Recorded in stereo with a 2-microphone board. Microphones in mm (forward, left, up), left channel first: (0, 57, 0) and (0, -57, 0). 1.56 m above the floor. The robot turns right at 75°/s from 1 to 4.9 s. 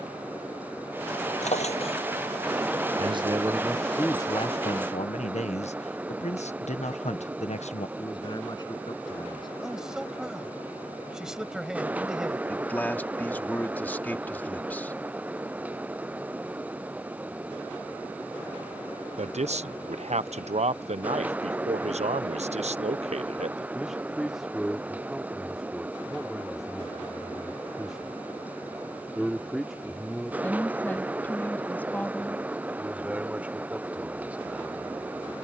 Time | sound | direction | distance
1.4 | a drawer | 85° left | ?
3.0 | a man speaking | 60° right | ?
8.0 | a man speaking | 40° left (ahead or behind) | ?
9.6 | a man speaking | 5° right (ahead or behind) | ?
12.5 | a man speaking | 15° left (ahead or behind) | ?
19.2 | a man speaking | 75° right (ahead or behind) | ?
23.7 | a man speaking | 5° right (ahead or behind) | ?
30.4 | a woman speaking | 15° left (ahead or behind) | ?
32.8 | a man speaking | 15° right (ahead or behind) | ?